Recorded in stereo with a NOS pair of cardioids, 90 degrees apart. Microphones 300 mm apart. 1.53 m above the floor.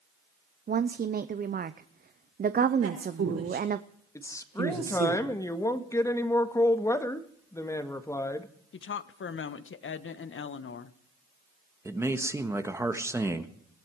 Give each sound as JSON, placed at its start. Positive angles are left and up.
{"t": 0.7, "sound": "a woman speaking", "azimuth_deg": -30, "distance_m": 0.7}
{"t": 2.8, "sound": "a man speaking", "azimuth_deg": -55, "distance_m": 6.5}
{"t": 4.2, "sound": "a woman speaking", "azimuth_deg": 10, "distance_m": 1.7}
{"t": 8.7, "sound": "a woman speaking", "azimuth_deg": 40, "distance_m": 1.2}
{"t": 11.8, "sound": "a man speaking", "azimuth_deg": -10, "distance_m": 1.5}